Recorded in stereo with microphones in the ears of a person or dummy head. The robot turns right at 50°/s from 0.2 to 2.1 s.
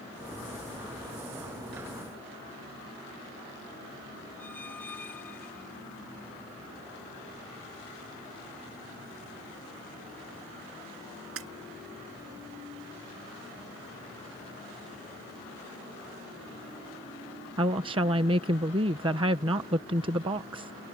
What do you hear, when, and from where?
4.4 s a squeak: 10° left (ahead or behind)
11.4 s breaking glass: 80° right
17.6 s a woman speaking: 25° right (ahead or behind)